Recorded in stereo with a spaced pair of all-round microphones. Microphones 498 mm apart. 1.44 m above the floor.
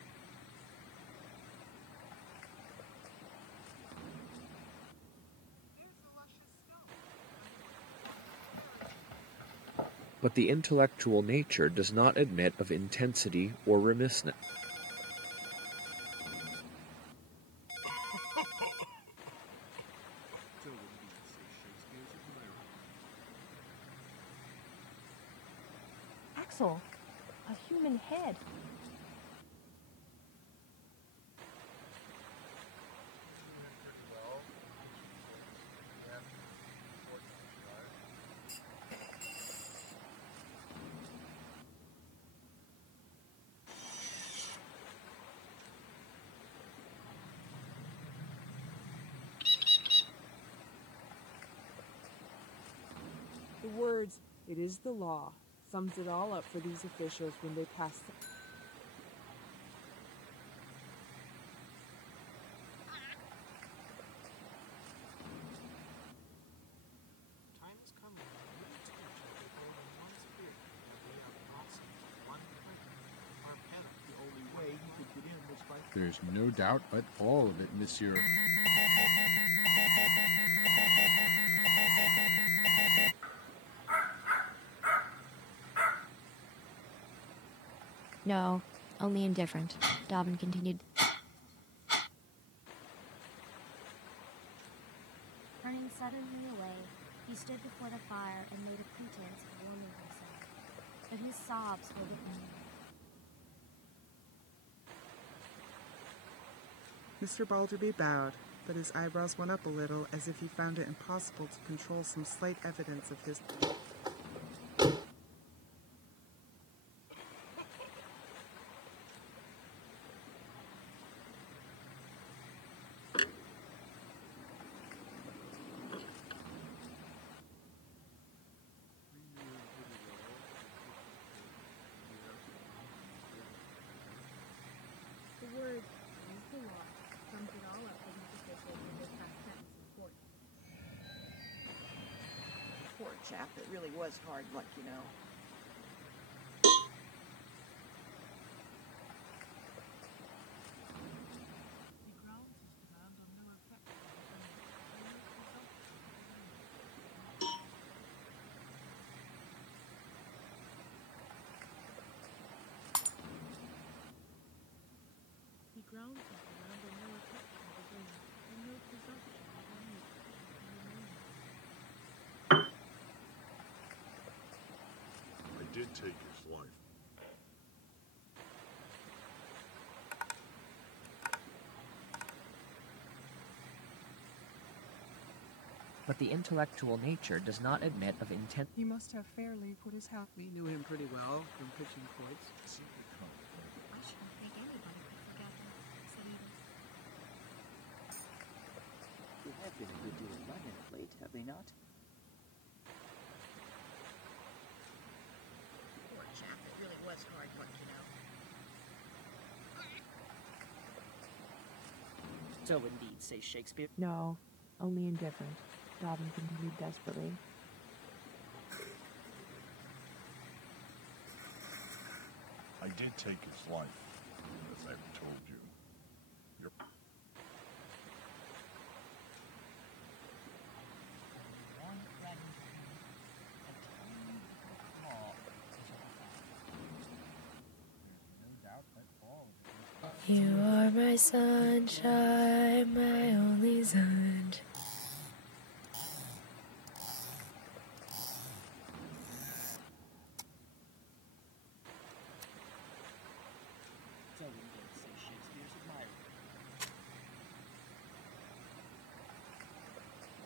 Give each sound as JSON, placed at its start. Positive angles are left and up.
{"t": 5.8, "sound": "a woman speaking", "side_deg": 35}
{"t": 8.1, "sound": "running footsteps", "side_deg": 80}
{"t": 10.2, "sound": "a man speaking", "side_deg": -20}
{"t": 14.4, "sound": "a ringtone", "side_deg": 25}
{"t": 17.8, "sound": "a cough", "side_deg": 50}
{"t": 20.6, "sound": "a man speaking", "side_deg": -20}
{"t": 26.4, "sound": "a woman speaking", "side_deg": 65}
{"t": 33.2, "sound": "a man speaking", "side_deg": 75}
{"t": 38.5, "sound": "a clunk", "side_deg": 85}
{"t": 43.7, "sound": "a zipper", "side_deg": -65}
{"t": 47.0, "sound": "breathing", "side_deg": 80}
{"t": 49.4, "sound": "a bird", "side_deg": 35}
{"t": 53.6, "sound": "a woman speaking", "side_deg": 10}
{"t": 58.2, "sound": "a buzzer", "side_deg": 75}
{"t": 62.9, "sound": "laughter", "side_deg": 85}
{"t": 67.5, "sound": "a man speaking", "side_deg": 40}
{"t": 74.1, "sound": "a man speaking", "side_deg": 40}
{"t": 76.0, "sound": "a man speaking", "side_deg": 50}
{"t": 78.2, "sound": "an alarm", "side_deg": 75}
{"t": 83.2, "sound": "a dog barking", "side_deg": 80}
{"t": 88.2, "sound": "a woman speaking", "side_deg": 0}
{"t": 89.8, "sound": "a whoosh", "side_deg": 85}
{"t": 95.6, "sound": "a woman speaking", "side_deg": -40}
{"t": 102.3, "sound": "a snare drum", "side_deg": 65}
{"t": 107.2, "sound": "a woman speaking", "side_deg": -30}
{"t": 113.5, "sound": "a door slam", "side_deg": -10}
{"t": 117.1, "sound": "a cough", "side_deg": 75}
{"t": 123.1, "sound": "a clunk", "side_deg": 10}
{"t": 129.1, "sound": "a man speaking", "side_deg": 25}
{"t": 135.4, "sound": "a woman speaking", "side_deg": 25}
{"t": 140.5, "sound": "a phone ringing", "side_deg": 60}
{"t": 143.0, "sound": "a woman speaking", "side_deg": -5}
{"t": 146.6, "sound": "a cowbell", "side_deg": -65}
{"t": 152.1, "sound": "a woman speaking", "side_deg": 70}
{"t": 157.4, "sound": "a cowbell", "side_deg": 40}
{"t": 162.9, "sound": "breaking glass", "side_deg": 40}
{"t": 165.8, "sound": "a woman speaking", "side_deg": 0}
{"t": 172.5, "sound": "a piano", "side_deg": -25}
{"t": 175.6, "sound": "a man speaking", "side_deg": 30}
{"t": 177.2, "sound": "a pop", "side_deg": -85}
{"t": 180.1, "sound": "tapping", "side_deg": 65}
{"t": 186.1, "sound": "a man speaking", "side_deg": -60}
{"t": 188.8, "sound": "a woman speaking", "side_deg": 65}
{"t": 190.4, "sound": "a man speaking", "side_deg": 30}
{"t": 192.6, "sound": "a man speaking", "side_deg": -65}
{"t": 193.9, "sound": "a woman speaking", "side_deg": 75}
{"t": 198.1, "sound": "a dropped coin", "side_deg": -20}
{"t": 199.4, "sound": "a man speaking", "side_deg": 5}
{"t": 206.1, "sound": "a woman speaking", "side_deg": 90}
{"t": 209.8, "sound": "laughter", "side_deg": -65}
{"t": 212.7, "sound": "a man speaking", "side_deg": -40}
{"t": 214.0, "sound": "a woman speaking", "side_deg": -5}
{"t": 218.5, "sound": "dishes clattering", "side_deg": -5}
{"t": 222.8, "sound": "a man speaking", "side_deg": -85}
{"t": 226.8, "sound": "a piano", "side_deg": -55}
{"t": 231.3, "sound": "a man speaking", "side_deg": 75}
{"t": 238.0, "sound": "a man speaking", "side_deg": 85}
{"t": 240.0, "sound": "singing", "side_deg": 80}
{"t": 244.7, "sound": "cutlery clinking", "side_deg": -55}
{"t": 250.4, "sound": "scissors", "side_deg": -5}
{"t": 254.4, "sound": "a man speaking", "side_deg": -15}
{"t": 256.8, "sound": "crumpling", "side_deg": -40}